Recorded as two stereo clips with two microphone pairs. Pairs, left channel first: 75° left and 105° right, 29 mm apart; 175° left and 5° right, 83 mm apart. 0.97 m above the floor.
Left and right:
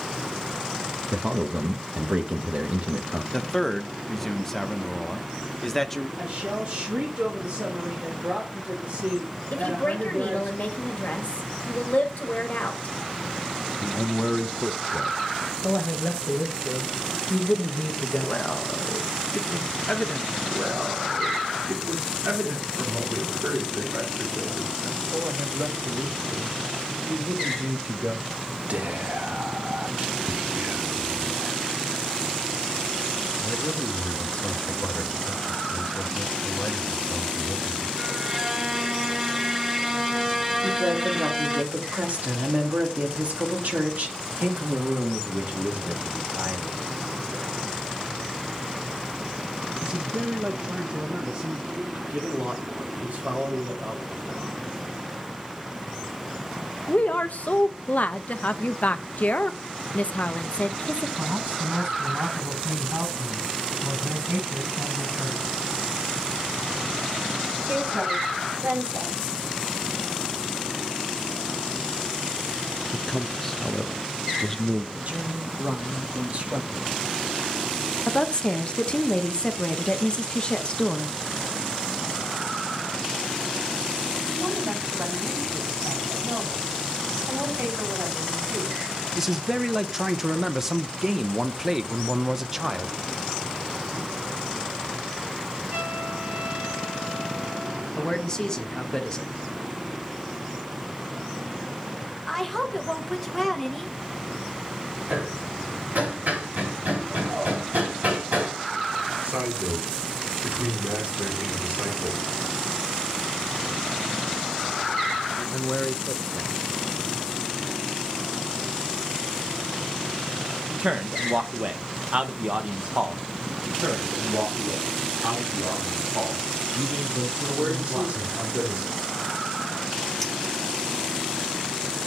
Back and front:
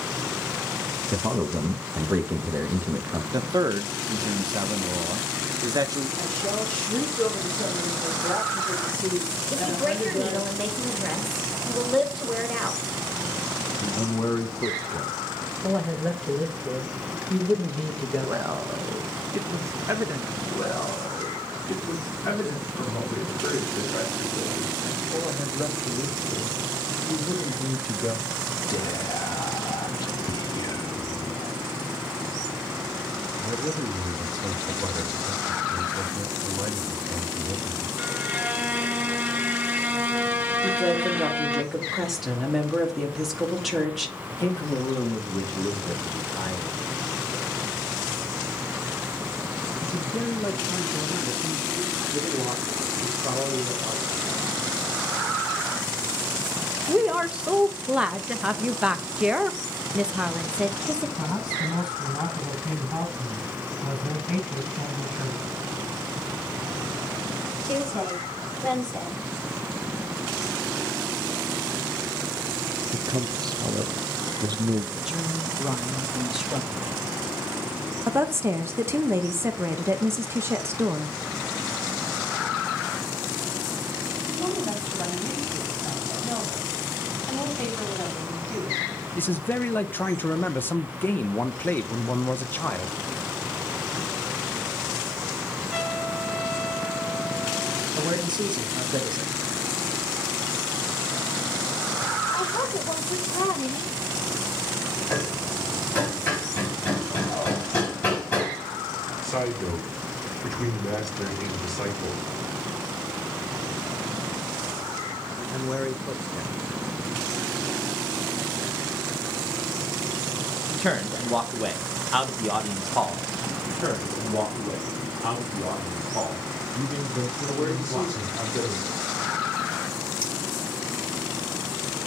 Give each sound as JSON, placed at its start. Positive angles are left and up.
{"t": 1.1, "sound": "a man speaking", "azimuth_deg": -65, "distance_m": 1.0}
{"t": 3.3, "sound": "a man speaking", "azimuth_deg": 0, "distance_m": 0.6}
{"t": 6.2, "sound": "a woman speaking", "azimuth_deg": -115, "distance_m": 1.8}
{"t": 9.5, "sound": "a woman speaking", "azimuth_deg": 80, "distance_m": 1.7}
{"t": 13.8, "sound": "a man speaking", "azimuth_deg": 150, "distance_m": 0.7}
{"t": 15.6, "sound": "a man speaking", "azimuth_deg": 95, "distance_m": 1.2}
{"t": 18.2, "sound": "a man speaking", "azimuth_deg": 35, "distance_m": 0.9}
{"t": 20.5, "sound": "a man speaking", "azimuth_deg": -120, "distance_m": 3.0}
{"t": 25.1, "sound": "a man speaking", "azimuth_deg": -95, "distance_m": 1.3}
{"t": 28.7, "sound": "whispering", "azimuth_deg": -145, "distance_m": 0.9}
{"t": 33.4, "sound": "a man speaking", "azimuth_deg": 35, "distance_m": 1.0}
{"t": 38.0, "sound": "a violin", "azimuth_deg": -40, "distance_m": 0.5}
{"t": 40.6, "sound": "a woman speaking", "azimuth_deg": -90, "distance_m": 2.0}
{"t": 44.4, "sound": "a man speaking", "azimuth_deg": -130, "distance_m": 1.6}
{"t": 49.8, "sound": "a man speaking", "azimuth_deg": -135, "distance_m": 0.9}
{"t": 51.9, "sound": "a man speaking", "azimuth_deg": -90, "distance_m": 2.5}
{"t": 56.9, "sound": "a woman speaking", "azimuth_deg": 65, "distance_m": 0.6}
{"t": 61.2, "sound": "a man speaking", "azimuth_deg": -90, "distance_m": 6.0}
{"t": 67.6, "sound": "a woman speaking", "azimuth_deg": -100, "distance_m": 5.0}
{"t": 72.9, "sound": "a man speaking", "azimuth_deg": 0, "distance_m": 0.5}
{"t": 74.9, "sound": "a man speaking", "azimuth_deg": -85, "distance_m": 1.3}
{"t": 78.1, "sound": "a woman speaking", "azimuth_deg": 40, "distance_m": 0.9}
{"t": 84.3, "sound": "a woman speaking", "azimuth_deg": -105, "distance_m": 5.5}
{"t": 89.2, "sound": "a man speaking", "azimuth_deg": -160, "distance_m": 0.5}
{"t": 95.7, "sound": "a trumpet", "azimuth_deg": -95, "distance_m": 4.5}
{"t": 98.0, "sound": "a man speaking", "azimuth_deg": 10, "distance_m": 1.0}
{"t": 102.3, "sound": "a woman speaking", "azimuth_deg": 160, "distance_m": 1.1}
{"t": 105.1, "sound": "hammering", "azimuth_deg": -110, "distance_m": 4.5}
{"t": 109.2, "sound": "a man speaking", "azimuth_deg": -95, "distance_m": 3.5}
{"t": 115.4, "sound": "a man speaking", "azimuth_deg": 105, "distance_m": 0.8}
{"t": 120.7, "sound": "a man speaking", "azimuth_deg": -95, "distance_m": 0.9}
{"t": 123.7, "sound": "a man speaking", "azimuth_deg": -80, "distance_m": 4.5}
{"t": 127.5, "sound": "a man speaking", "azimuth_deg": -125, "distance_m": 3.0}
{"t": 130.2, "sound": "a clink", "azimuth_deg": -5, "distance_m": 1.9}